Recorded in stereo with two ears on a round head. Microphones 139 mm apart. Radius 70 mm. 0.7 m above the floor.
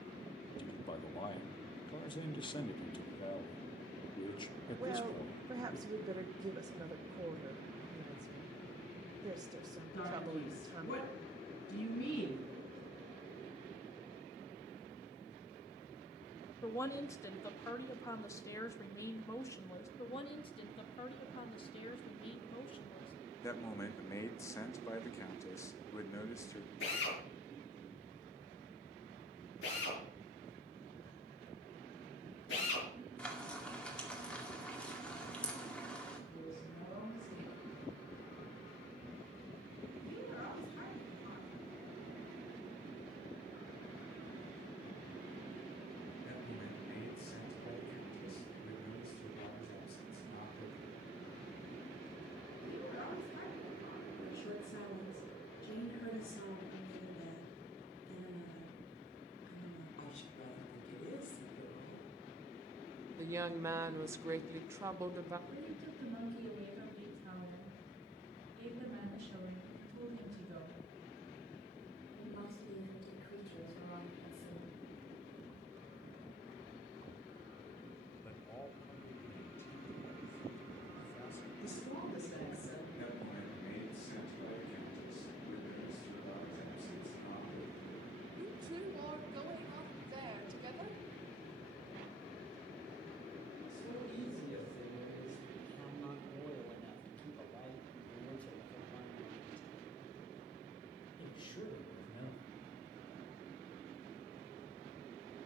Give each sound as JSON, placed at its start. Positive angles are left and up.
{"t": 0.6, "sound": "a man speaking", "side_deg": 30, "distance_m": 0.9}
{"t": 4.8, "sound": "a woman speaking", "side_deg": -25, "distance_m": 0.6}
{"t": 9.9, "sound": "a man speaking", "side_deg": 80, "distance_m": 7.5}
{"t": 16.6, "sound": "a woman speaking", "side_deg": 20, "distance_m": 1.0}
{"t": 20.0, "sound": "a woman speaking", "side_deg": 35, "distance_m": 0.8}
{"t": 23.4, "sound": "a man speaking", "side_deg": 20, "distance_m": 0.7}
{"t": 26.8, "sound": "a drill", "side_deg": 85, "distance_m": 6.5}
{"t": 33.2, "sound": "frying", "side_deg": 10, "distance_m": 2.0}
{"t": 36.3, "sound": "a woman speaking", "side_deg": 70, "distance_m": 6.0}
{"t": 40.0, "sound": "a woman speaking", "side_deg": 85, "distance_m": 7.0}
{"t": 46.2, "sound": "a man speaking", "side_deg": 70, "distance_m": 4.5}
{"t": 52.6, "sound": "a woman speaking", "side_deg": 80, "distance_m": 7.5}
{"t": 54.1, "sound": "a woman speaking", "side_deg": 80, "distance_m": 8.0}
{"t": 60.0, "sound": "a woman speaking", "side_deg": 50, "distance_m": 3.0}
{"t": 63.2, "sound": "a woman speaking", "side_deg": -20, "distance_m": 0.7}
{"t": 65.5, "sound": "a woman speaking", "side_deg": -25, "distance_m": 4.0}
{"t": 72.2, "sound": "a woman speaking", "side_deg": 75, "distance_m": 8.0}
{"t": 78.2, "sound": "a man speaking", "side_deg": 15, "distance_m": 1.3}
{"t": 81.6, "sound": "a woman speaking", "side_deg": 75, "distance_m": 8.0}
{"t": 83.0, "sound": "a man speaking", "side_deg": 80, "distance_m": 5.0}
{"t": 88.4, "sound": "a woman speaking", "side_deg": -30, "distance_m": 1.7}
{"t": 93.7, "sound": "a man speaking", "side_deg": 75, "distance_m": 6.5}
{"t": 95.5, "sound": "a man speaking", "side_deg": 10, "distance_m": 3.0}
{"t": 101.2, "sound": "a man speaking", "side_deg": 35, "distance_m": 2.5}